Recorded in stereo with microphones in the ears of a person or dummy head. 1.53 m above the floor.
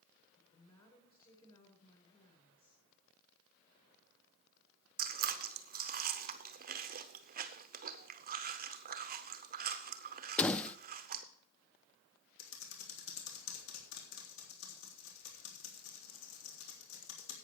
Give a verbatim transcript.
The matter was taken out of my hands.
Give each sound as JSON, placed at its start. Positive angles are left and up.
{"t": 0.4, "sound": "a woman speaking", "side_deg": 25, "distance_m": 5.0}
{"t": 5.0, "sound": "chewing", "side_deg": -40, "distance_m": 0.7}
{"t": 10.4, "sound": "a door slam", "side_deg": 5, "distance_m": 0.5}
{"t": 12.4, "sound": "typing on a keyboard", "side_deg": 90, "distance_m": 3.5}